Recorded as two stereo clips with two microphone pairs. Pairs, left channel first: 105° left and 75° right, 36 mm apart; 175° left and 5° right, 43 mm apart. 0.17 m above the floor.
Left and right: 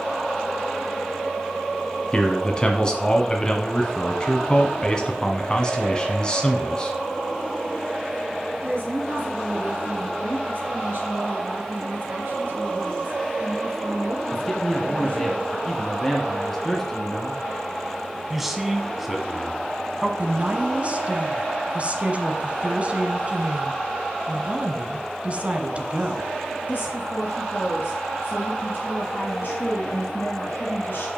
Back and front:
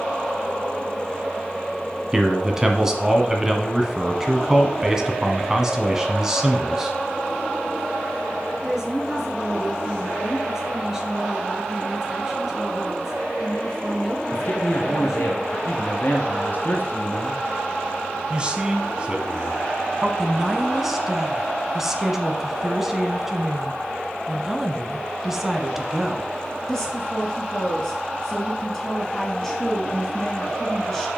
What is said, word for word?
Here, the temples all evidently refer to a cult based upon the constellation's symbols. There is no possibility for any explanation reliable on its actions or words, and therefore no possibility. Even a vampire is thirsty, you know. You see, said Ian, how the nihilist dad was scheduled for Thursday afternoon, and Eleanor decided to go. This before he goes, so you can tell if I am true and if men are hidden to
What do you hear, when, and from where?
2.1 s a man speaking: 60° left, 1.4 m
8.6 s a woman speaking: 85° right, 3 m
14.3 s a man speaking: 175° right, 2.5 m
18.3 s a man speaking: 10° left, 1.3 m
20.2 s a woman speaking: 85° right, 1.3 m
26.7 s a woman speaking: 85° left, 3 m